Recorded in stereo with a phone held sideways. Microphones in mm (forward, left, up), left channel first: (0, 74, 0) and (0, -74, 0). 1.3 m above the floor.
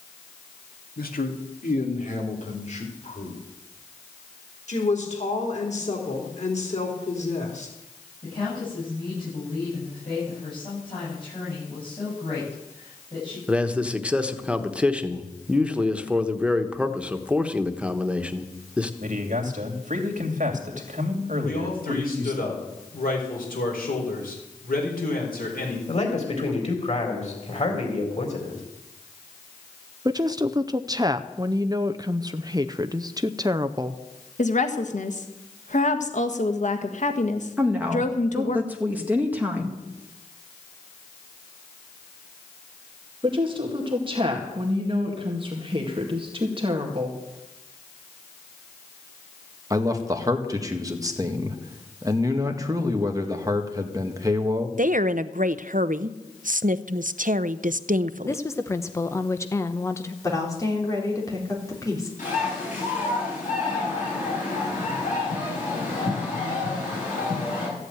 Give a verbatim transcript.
Mister Ian Hamilton should prove. She was tall and supple and self-possessed. The Countess's need to believe in the faith of her sometime attorney was so great that she... But as this excessive competition usually is for the very purpose of forcing the combination, this... Lady Augusta freely confessed that to come in early... We all three stood up, rifles to our shoulders, ready to answer any... The likeness between the two crimes can hardly be a coincidence. But just a little tap, when you know it comes from hatred, is too terrible. His restlessness, perhaps also his lack of happiness, Come now. drove him to Don't work. Let's waste any time. But just a little tap, when you know it comes from hatred, is too terrible. I left the harp to choose its theme, and knew not truly whether the harp had been paywall. They are in a great hurry, sniffed Miss Terry disdainfully. This was the principle on which Anne wanted her. But I'll stand ready to pick up the piece.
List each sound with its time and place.
1.0 s a man speaking: 85° left, 2 m; by 3.4 s 45° left (ahead or behind), 4 m
4.7 s a woman speaking: 55° left (ahead or behind), 4 m
8.2 s a woman speaking: 35° left (ahead or behind), 9 m
13.5 s a man speaking: 10° right (ahead or behind), 1.1 m
19.0 s a man speaking: 60° right (ahead or behind), 2.5 m
21.4 s a man speaking: 80° left, 4.5 m
25.9 s a man speaking: 50° left (ahead or behind), 4 m
30.1 s a woman speaking: 25° right (ahead or behind), 0.6 m
34.4 s a woman speaking: 55° left (ahead or behind), 1.5 m
37.6 s a woman speaking: 10° right (ahead or behind), 1.8 m
43.2 s a woman speaking: 35° right (ahead or behind), 2.0 m
49.7 s a man speaking: 25° right (ahead or behind), 1.8 m
54.8 s a woman speaking: 65° right (ahead or behind), 0.6 m
58.2 s a woman speaking: 20° left (ahead or behind), 0.7 m
60.2 s a woman speaking: 20° left (ahead or behind), 3.5 m
62.2 s a bird: 60° left (ahead or behind), 8.5 m